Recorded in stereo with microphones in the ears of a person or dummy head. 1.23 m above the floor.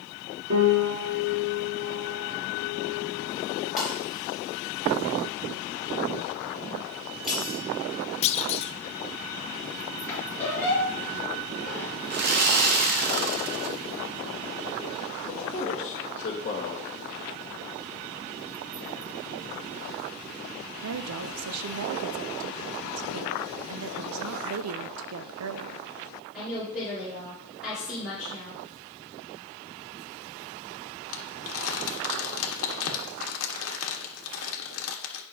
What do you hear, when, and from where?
0.5 s a piano: 65° right (ahead or behind), 3 m
3.8 s breaking glass: centre (ahead or behind), 4.5 m
8.2 s a clunk: 35° left (ahead or behind), 0.6 m
10.1 s a squeak: 10° left (ahead or behind), 4 m
12.1 s sawing: 55° right (ahead or behind), 0.6 m
15.3 s a man speaking: 35° left (ahead or behind), 1.3 m
20.8 s a woman speaking: 80° right, 0.5 m
26.3 s a woman speaking: 5° right (ahead or behind), 3.5 m
31.1 s crumpling: 80° left, 1.3 m